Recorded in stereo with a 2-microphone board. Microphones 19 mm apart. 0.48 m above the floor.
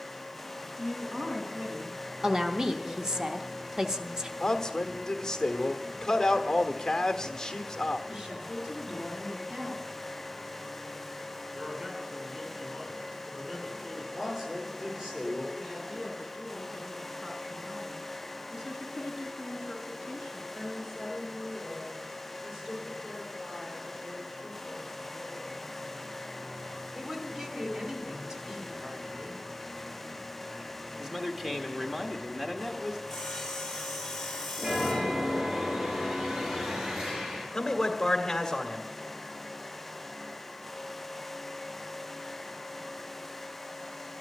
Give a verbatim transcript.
You are pretty. Allow me, he said, placing his hand. Hans went into the stable, cut out all the calves and sheep's eyes. Hans went into the stable. He wouldn't give you anything to eat, hardly. His mother came and reminded him that Annette was... Tell me what Bart has on him.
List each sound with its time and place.
0.8 s a woman speaking: 80° right, 5 m; by 3.2 s 35° right (ahead or behind), 3 m
2.2 s a woman speaking: 30° right (ahead or behind), 0.8 m
4.4 s a man speaking: 20° left (ahead or behind), 1.1 m
8.1 s a woman speaking: 60° right (ahead or behind), 6.5 m
11.5 s a man speaking: 45° right (ahead or behind), 6 m
14.1 s a man speaking: 50° right (ahead or behind), 7.5 m
15.6 s a woman speaking: 40° right (ahead or behind), 5 m
20.5 s a woman speaking: 50° right (ahead or behind), 6.5 m
26.9 s a woman speaking: 40° right (ahead or behind), 2.5 m
31.0 s a man speaking: 20° right (ahead or behind), 1.5 m
33.1 s sawing: 10° right (ahead or behind), 4.5 m
34.6 s a chime: 60° right (ahead or behind), 7.5 m
37.5 s a man speaking: 10° left (ahead or behind), 2 m